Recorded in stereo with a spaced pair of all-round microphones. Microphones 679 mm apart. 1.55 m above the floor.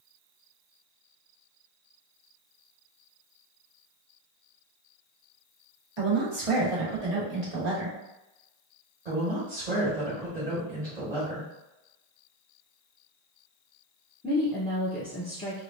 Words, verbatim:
I will not swear that I put the note into the letter. I will not swear that I put the note into the letter. Many analogous and striking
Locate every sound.
6.0 s a woman speaking: 40° right (ahead or behind), 1.3 m; by 8.0 s 80° right, 1.6 m
9.1 s a woman speaking: 80° right, 1.8 m
14.2 s a woman speaking: 10° left (ahead or behind), 0.8 m